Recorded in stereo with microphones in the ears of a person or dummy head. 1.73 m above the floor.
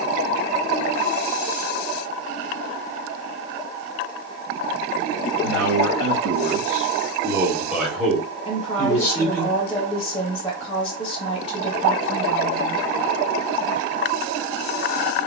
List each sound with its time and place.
5.4 s a man speaking: 85° right, 1.1 m; by 9.4 s 20° left (ahead or behind), 2 m
8.4 s a woman speaking: 35° left (ahead or behind), 2.5 m